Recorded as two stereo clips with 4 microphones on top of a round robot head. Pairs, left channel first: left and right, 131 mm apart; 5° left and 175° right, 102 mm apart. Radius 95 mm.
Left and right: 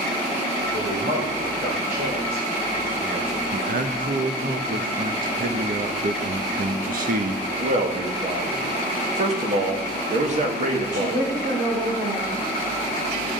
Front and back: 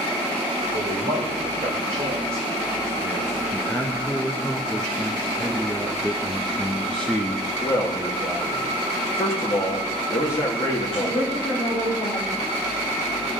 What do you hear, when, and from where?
0.7 s a man speaking: 135° right, 3.5 m; by 3.4 s 95° right, 5 m
3.5 s a man speaking: 75° right, 1.0 m
7.6 s a man speaking: 60° right, 1.8 m
10.9 s a woman speaking: 70° right, 4 m